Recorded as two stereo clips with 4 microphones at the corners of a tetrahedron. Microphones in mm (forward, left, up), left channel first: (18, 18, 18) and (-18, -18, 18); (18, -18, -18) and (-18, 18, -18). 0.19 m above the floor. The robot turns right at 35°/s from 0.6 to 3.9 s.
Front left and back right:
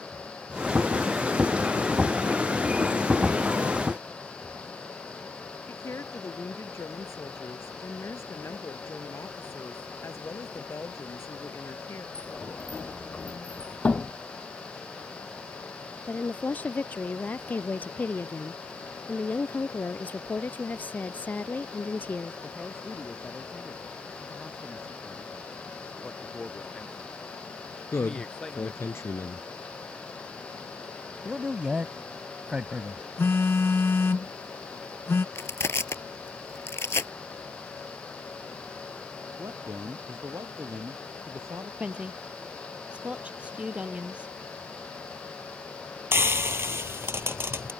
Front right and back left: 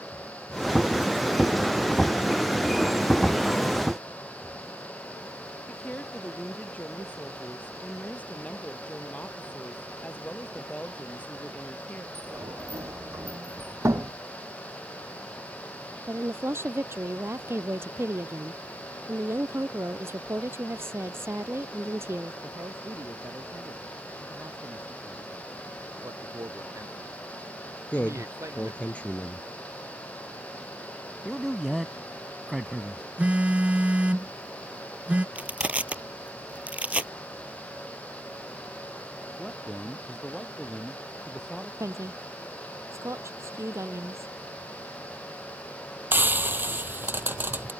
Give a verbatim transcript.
He cared for the wounded German soldiers and nursed a number of German officers, as well as the Belgians who were in her care. But in the flush of victory, wrath gave way to pity again, and the young conqueror is reported to have said sadly and in tears, "The Polish booty was better headed, perhaps than what the war will happen." Good for a countryman. "You don't know yet," cried Pedro. What then is the rightful limit to the salad? Twenty. Scotch stewed onions.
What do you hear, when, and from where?
5.7 s a woman speaking: 15° left
12.2 s a sliding door: 110° left
16.1 s a woman speaking: 100° left
22.4 s a man speaking: 120° left
26.0 s a man speaking: 120° left
27.9 s a man speaking: 20° left
31.2 s a man speaking: 140° right
33.2 s a phone buzzing: 75° left
35.4 s crushing: 75° left
39.4 s a man speaking: 130° right
41.8 s a woman speaking: 155° left
46.1 s frying: 175° right